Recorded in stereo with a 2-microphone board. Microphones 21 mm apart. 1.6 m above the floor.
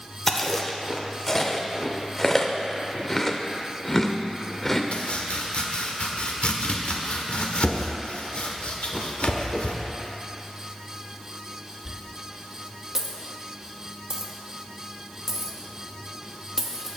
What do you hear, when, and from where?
0.3 s chewing: 15° left (ahead or behind), 0.7 m
4.9 s chopping: 85° left, 1.1 m
11.8 s a dropped coin: 20° right (ahead or behind), 1.2 m